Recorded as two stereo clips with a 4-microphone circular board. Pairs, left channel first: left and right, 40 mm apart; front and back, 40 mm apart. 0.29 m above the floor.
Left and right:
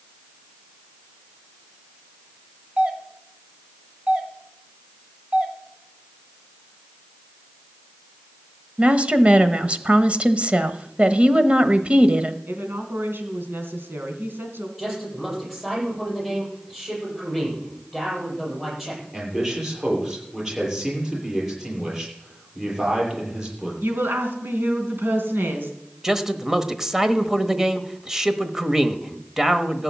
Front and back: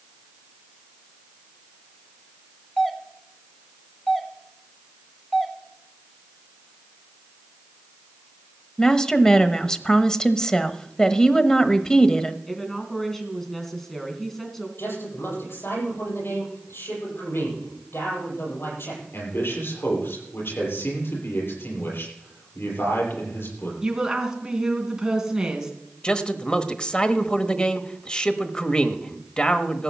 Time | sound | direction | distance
2.8 | a doorbell | 90° right | 1.6 m
8.8 | a woman speaking | 60° right | 1.0 m
12.5 | a woman speaking | 80° right | 2.5 m
14.8 | a man speaking | 5° right | 9 m
19.1 | a man speaking | 15° right | 8 m
23.8 | a woman speaking | 105° right | 3.5 m
26.0 | a man speaking | 25° right | 1.0 m